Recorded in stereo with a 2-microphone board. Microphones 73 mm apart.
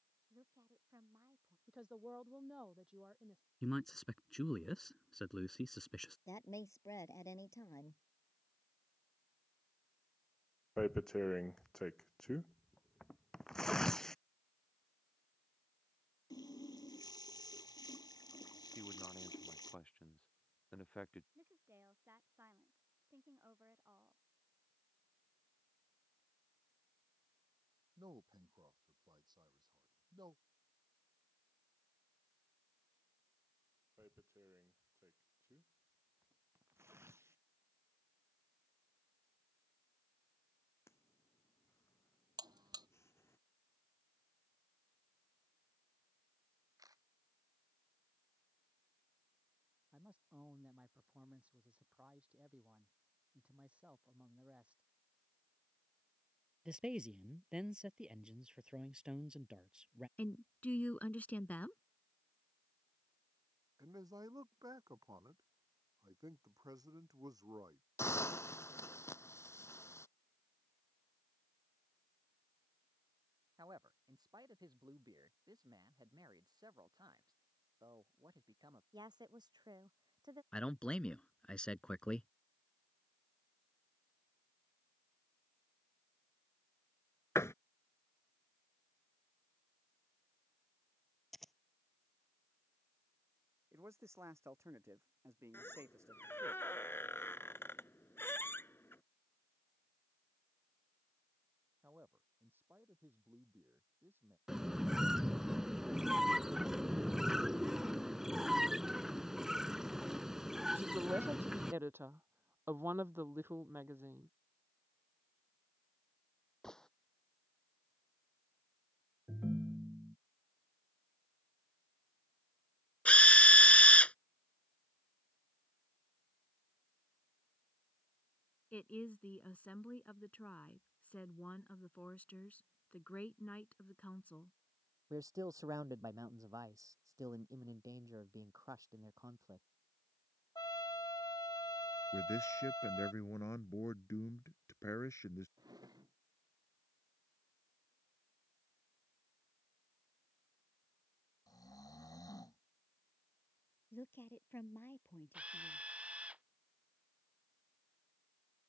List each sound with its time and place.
0.3 s a woman speaking: 45° right (ahead or behind)
1.7 s a woman speaking: 10° right (ahead or behind)
3.6 s a man speaking: 5° left (ahead or behind)
6.3 s a woman speaking: 45° left (ahead or behind)
10.8 s tearing paper: 5° left (ahead or behind)
16.3 s a running tap: 65° left (ahead or behind)
18.8 s a man speaking: 15° left (ahead or behind)
21.4 s a woman speaking: 35° right (ahead or behind)
28.0 s a man speaking: 75° right (ahead or behind)
34.0 s tearing paper: 35° right (ahead or behind)
40.9 s writing: 40° left (ahead or behind)
42.4 s a buzzer: 70° right (ahead or behind)
46.8 s a camera shutter: 55° right (ahead or behind)
49.9 s a man speaking: 20° right (ahead or behind)
56.6 s a man speaking: 10° right (ahead or behind)
60.2 s a woman speaking: 20° left (ahead or behind)
63.8 s a man speaking: 55° right (ahead or behind)
68.0 s a hiss: 35° left (ahead or behind)
73.6 s a man speaking: 65° right (ahead or behind)
78.9 s a woman speaking: 75° right (ahead or behind)
80.5 s a man speaking: 15° left (ahead or behind)
87.3 s a door slam: 40° left (ahead or behind)
91.3 s scissors: centre (ahead or behind)
93.7 s a man speaking: 40° right (ahead or behind)
95.5 s a squeak: 30° left (ahead or behind)
101.8 s a man speaking: 30° right (ahead or behind)
104.5 s a squeak: 10° right (ahead or behind)
110.7 s a woman speaking: 30° right (ahead or behind)
116.6 s a gunshot: 10° left (ahead or behind)
119.3 s a ringtone: 25° right (ahead or behind)
123.0 s a drill: 15° left (ahead or behind)
128.7 s a woman speaking: 20° left (ahead or behind)
135.1 s a man speaking: 50° right (ahead or behind)
140.6 s a trumpet: 65° left (ahead or behind)
142.1 s a man speaking: 45° left (ahead or behind)
145.6 s a drawer: 65° right (ahead or behind)
151.5 s snoring: 55° left (ahead or behind)
153.9 s a woman speaking: 30° left (ahead or behind)
155.3 s a drill: 20° right (ahead or behind)